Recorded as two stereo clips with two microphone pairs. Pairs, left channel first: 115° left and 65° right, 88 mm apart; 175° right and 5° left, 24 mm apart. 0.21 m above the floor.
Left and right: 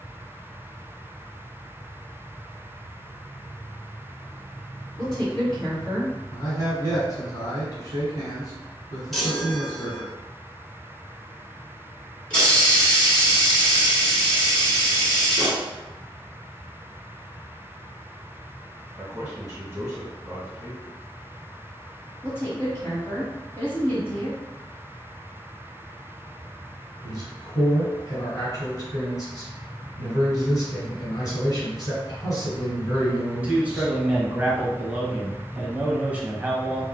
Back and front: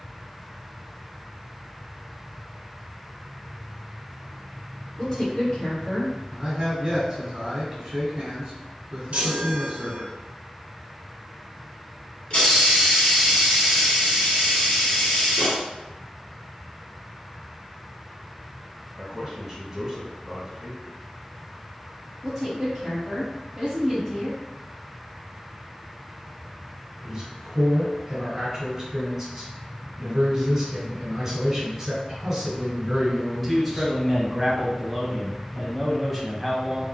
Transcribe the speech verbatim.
We'll take good care of her. I have yet, since I to shake hands with the person you assert her. My question is, should Joseph not take her? We'll take good care of her. Isn't he a dear? He's core in our actual experiences, never existing in isolation except possibly in very low regions. Two struggling men grappled below him, had no notion of how long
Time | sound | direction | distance
5.0 | a woman speaking | 165° right | 2.0 m
6.3 | a man speaking | 70° left | 1.8 m
9.1 | a chime | 25° left | 1.1 m
12.3 | a hiss | 170° right | 1.7 m
19.0 | a man speaking | 30° right | 1.4 m
22.2 | a woman speaking | 110° left | 1.4 m
27.0 | a man speaking | 75° left | 1.8 m
33.3 | a man speaking | 95° right | 1.0 m